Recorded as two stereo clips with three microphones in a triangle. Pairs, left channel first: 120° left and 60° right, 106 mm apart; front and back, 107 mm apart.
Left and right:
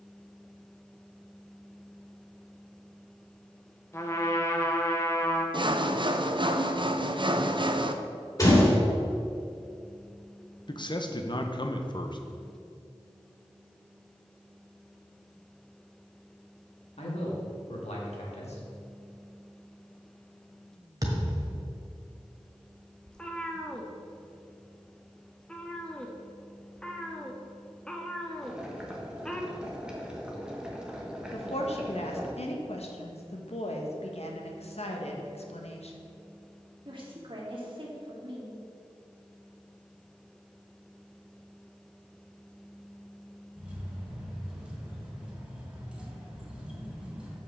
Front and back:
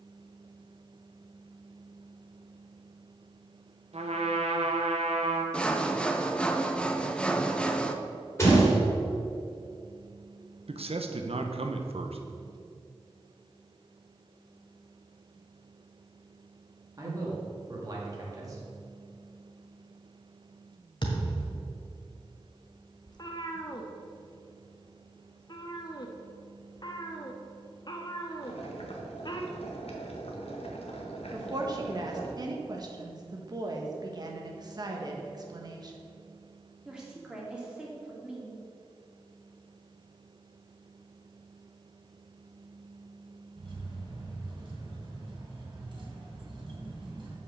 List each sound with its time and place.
3.9 s a trumpet: 175° right, 1.1 m
5.5 s sawing: 80° right, 0.6 m
8.4 s a door slam: 65° left, 3 m
10.7 s a man speaking: 165° left, 0.9 m
17.0 s a man speaking: 125° left, 1.9 m
21.0 s a thud: 20° right, 1.5 m
23.1 s a cat meowing: 40° left, 0.9 m
28.4 s boiling: 20° left, 1.4 m
31.3 s a woman speaking: 130° left, 1.4 m
36.9 s a woman speaking: 100° right, 2 m
43.5 s keys jangling: 140° right, 2.5 m